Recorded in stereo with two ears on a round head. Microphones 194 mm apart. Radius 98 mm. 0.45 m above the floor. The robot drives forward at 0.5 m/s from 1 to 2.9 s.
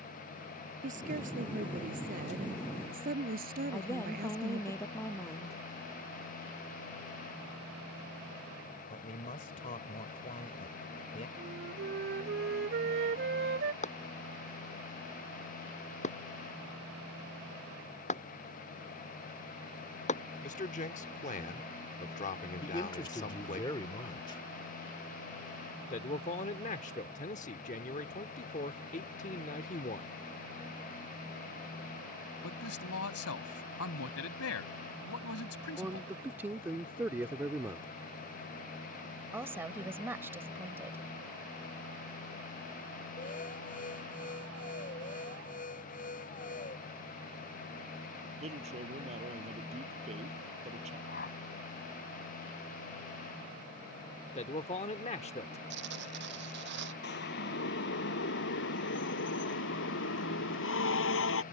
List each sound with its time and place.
0.8 s a woman speaking: 35° right (ahead or behind); by 4.7 s 40° right (ahead or behind)
3.7 s a woman speaking: 15° left (ahead or behind)
8.9 s a man speaking: 35° left (ahead or behind)
11.4 s a flute: 45° right (ahead or behind)
13.8 s a clap: 35° left (ahead or behind)
20.4 s a man speaking: 35° left (ahead or behind)
22.6 s a man speaking: 20° left (ahead or behind)
25.9 s a man speaking: 35° left (ahead or behind)
32.4 s a man speaking: 75° left (ahead or behind)
35.8 s a man speaking: 10° right (ahead or behind)
39.3 s a woman speaking: 10° right (ahead or behind)
43.2 s an alarm: 40° left (ahead or behind)
48.4 s a man speaking: 30° right (ahead or behind)
51.1 s a whoosh: 40° left (ahead or behind)
54.4 s a man speaking: 30° left (ahead or behind)
55.7 s tearing paper: 55° right (ahead or behind)
57.0 s a siren: 50° left (ahead or behind); by 61.4 s 65° left (ahead or behind)